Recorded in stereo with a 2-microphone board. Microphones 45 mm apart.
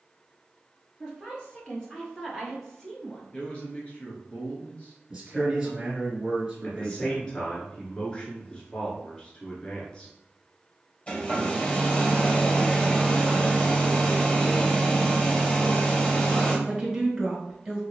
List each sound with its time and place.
1.0 s a woman speaking: 25° left (ahead or behind), 1.6 m; by 3.2 s 15° left (ahead or behind), 2.5 m
3.3 s a man speaking: 30° left (ahead or behind), 1.2 m
5.1 s a man speaking: 15° right (ahead or behind), 1.5 m
6.6 s a man speaking: 20° left (ahead or behind), 1.1 m
11.1 s a hair dryer: 35° left (ahead or behind), 2.0 m
16.7 s a woman speaking: centre (ahead or behind), 1.3 m